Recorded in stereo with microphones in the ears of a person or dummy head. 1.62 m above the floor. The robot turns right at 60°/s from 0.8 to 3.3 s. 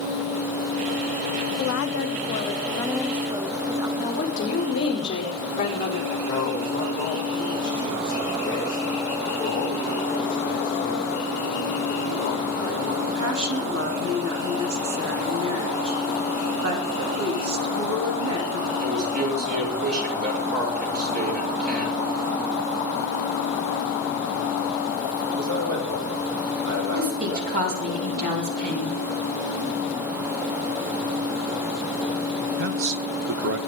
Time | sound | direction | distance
1.6 | a woman speaking | 100° left | 0.6 m
4.0 | a woman speaking | 30° left (ahead or behind) | 4 m
6.3 | a man speaking | 15° left (ahead or behind) | 7 m
13.1 | a woman speaking | 75° right (ahead or behind) | 3 m
18.8 | a man speaking | 50° right (ahead or behind) | 5.5 m
25.3 | a man speaking | 85° right | 5.5 m
26.9 | a woman speaking | 45° right (ahead or behind) | 5 m
32.6 | a man speaking | 65° right (ahead or behind) | 1.0 m